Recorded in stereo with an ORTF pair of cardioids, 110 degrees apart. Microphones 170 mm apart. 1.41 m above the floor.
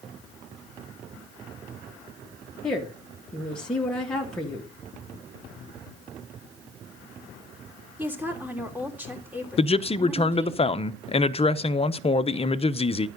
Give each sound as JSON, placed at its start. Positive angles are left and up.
{"t": 2.6, "sound": "a woman speaking", "azimuth_deg": 5, "distance_m": 2.0}
{"t": 8.0, "sound": "a woman speaking", "azimuth_deg": -10, "distance_m": 3.0}
{"t": 9.6, "sound": "a man speaking", "azimuth_deg": 35, "distance_m": 0.7}